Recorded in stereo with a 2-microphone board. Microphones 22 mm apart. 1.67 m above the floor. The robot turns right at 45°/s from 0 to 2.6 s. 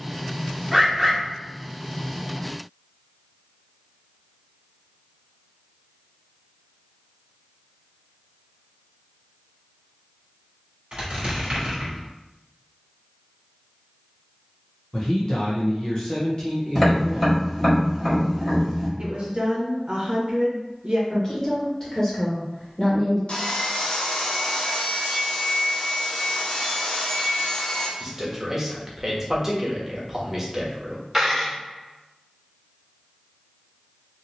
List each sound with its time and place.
0.7 s a bird: 15° right (ahead or behind), 1.4 m; by 1.2 s centre (ahead or behind), 1.4 m
10.9 s a squeak: 50° right (ahead or behind), 1.7 m
14.9 s a man speaking: 30° left (ahead or behind), 0.6 m
16.8 s tapping: 10° left (ahead or behind), 1.7 m
19.0 s a woman speaking: 60° right (ahead or behind), 1.0 m
21.1 s a woman speaking: 20° left (ahead or behind), 1.5 m
23.3 s sawing: 55° left (ahead or behind), 0.7 m
28.0 s a man speaking: 20° right (ahead or behind), 1.0 m
31.1 s a dropped coin: 10° right (ahead or behind), 1.1 m